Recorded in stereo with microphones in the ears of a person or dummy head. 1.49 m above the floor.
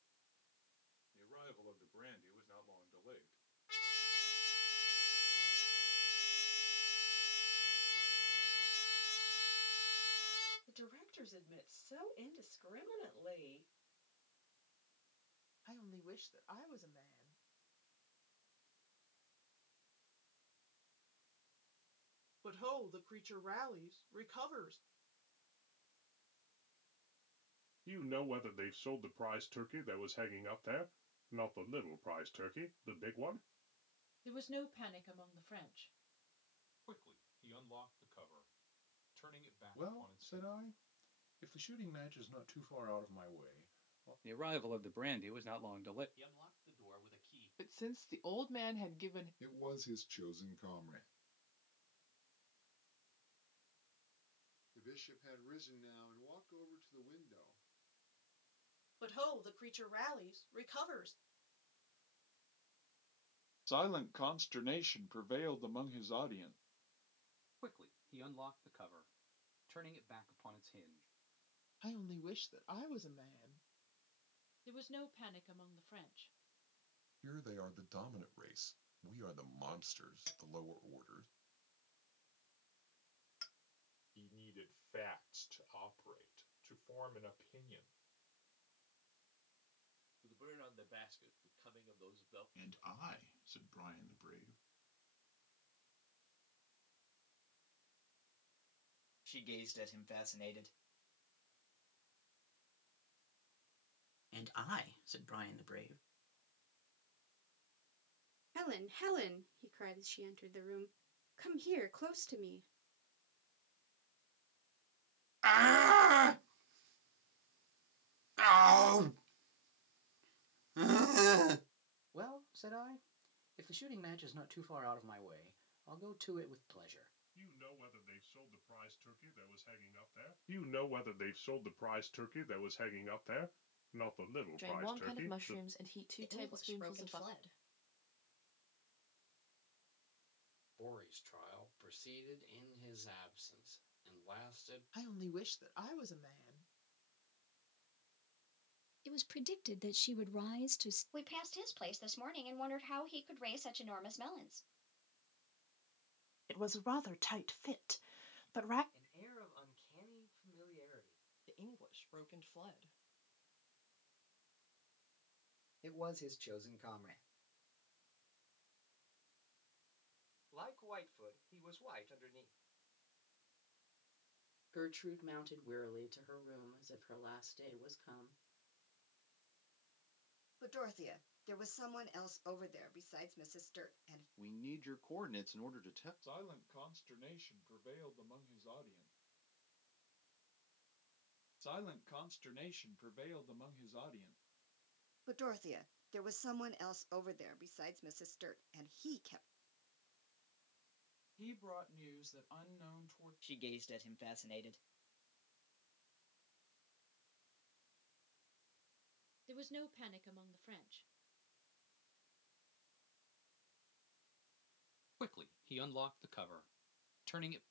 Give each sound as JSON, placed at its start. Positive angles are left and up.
{"t": 1.1, "sound": "a man speaking", "side_deg": 55, "distance_m": 1.5}
{"t": 3.7, "sound": "a trumpet", "side_deg": 70, "distance_m": 1.2}
{"t": 10.7, "sound": "a woman speaking", "side_deg": 40, "distance_m": 2.0}
{"t": 15.7, "sound": "a woman speaking", "side_deg": 20, "distance_m": 0.9}
{"t": 22.4, "sound": "a woman speaking", "side_deg": -30, "distance_m": 1.0}
{"t": 27.9, "sound": "a man speaking", "side_deg": -30, "distance_m": 0.5}
{"t": 34.2, "sound": "a woman speaking", "side_deg": 40, "distance_m": 2.0}
{"t": 36.9, "sound": "a man speaking", "side_deg": 25, "distance_m": 1.6}
{"t": 39.8, "sound": "a man speaking", "side_deg": 70, "distance_m": 1.1}
{"t": 44.2, "sound": "a man speaking", "side_deg": -15, "distance_m": 0.5}
{"t": 46.2, "sound": "a man speaking", "side_deg": 35, "distance_m": 1.9}
{"t": 47.6, "sound": "a woman speaking", "side_deg": 20, "distance_m": 0.8}
{"t": 49.4, "sound": "a man speaking", "side_deg": 60, "distance_m": 1.1}
{"t": 54.8, "sound": "a man speaking", "side_deg": 65, "distance_m": 1.3}
{"t": 59.0, "sound": "a woman speaking", "side_deg": 70, "distance_m": 1.6}
{"t": 63.7, "sound": "a man speaking", "side_deg": 15, "distance_m": 0.8}
{"t": 67.6, "sound": "a man speaking", "side_deg": -10, "distance_m": 0.7}
{"t": 71.8, "sound": "a woman speaking", "side_deg": 30, "distance_m": 0.6}
{"t": 74.7, "sound": "a woman speaking", "side_deg": 40, "distance_m": 0.9}
{"t": 77.2, "sound": "a man speaking", "side_deg": -85, "distance_m": 0.7}
{"t": 80.3, "sound": "a clink", "side_deg": 50, "distance_m": 1.6}
{"t": 84.2, "sound": "a man speaking", "side_deg": 45, "distance_m": 1.9}
{"t": 90.2, "sound": "a man speaking", "side_deg": -25, "distance_m": 1.1}
{"t": 92.5, "sound": "a man speaking", "side_deg": 55, "distance_m": 1.8}
{"t": 99.3, "sound": "a man speaking", "side_deg": 55, "distance_m": 1.7}
{"t": 104.3, "sound": "a man speaking", "side_deg": 70, "distance_m": 1.4}
{"t": 108.5, "sound": "a woman speaking", "side_deg": -55, "distance_m": 0.7}
{"t": 115.4, "sound": "a shout", "side_deg": -60, "distance_m": 0.6}
{"t": 122.1, "sound": "a man speaking", "side_deg": -20, "distance_m": 0.9}
{"t": 127.3, "sound": "a man speaking", "side_deg": 45, "distance_m": 2.0}
{"t": 130.5, "sound": "a man speaking", "side_deg": 55, "distance_m": 0.6}
{"t": 134.6, "sound": "a woman speaking", "side_deg": 15, "distance_m": 0.9}
{"t": 136.2, "sound": "a woman speaking", "side_deg": 60, "distance_m": 1.7}
{"t": 140.8, "sound": "a man speaking", "side_deg": 40, "distance_m": 1.7}
{"t": 144.9, "sound": "a woman speaking", "side_deg": 80, "distance_m": 0.8}
{"t": 149.1, "sound": "a woman speaking", "side_deg": 55, "distance_m": 0.5}
{"t": 151.1, "sound": "a woman speaking", "side_deg": 5, "distance_m": 1.1}
{"t": 156.5, "sound": "a woman speaking", "side_deg": 15, "distance_m": 0.5}
{"t": 158.9, "sound": "a man speaking", "side_deg": 45, "distance_m": 2.0}
{"t": 161.5, "sound": "a woman speaking", "side_deg": 40, "distance_m": 0.9}
{"t": 165.8, "sound": "a man speaking", "side_deg": 10, "distance_m": 1.4}
{"t": 170.5, "sound": "a man speaking", "side_deg": 10, "distance_m": 1.4}
{"t": 174.7, "sound": "a woman speaking", "side_deg": 55, "distance_m": 1.5}
{"t": 180.6, "sound": "a woman speaking", "side_deg": 85, "distance_m": 1.3}
{"t": 184.4, "sound": "a man speaking", "side_deg": 15, "distance_m": 0.6}
{"t": 186.2, "sound": "a man speaking", "side_deg": 20, "distance_m": 1.1}
{"t": 191.6, "sound": "a man speaking", "side_deg": 45, "distance_m": 1.0}
{"t": 195.3, "sound": "a woman speaking", "side_deg": -75, "distance_m": 0.5}
{"t": 201.4, "sound": "a woman speaking", "side_deg": 40, "distance_m": 2.0}
{"t": 203.4, "sound": "a man speaking", "side_deg": 35, "distance_m": 0.6}
{"t": 209.5, "sound": "a woman speaking", "side_deg": -40, "distance_m": 0.7}
{"t": 215.2, "sound": "a man speaking", "side_deg": 50, "distance_m": 0.6}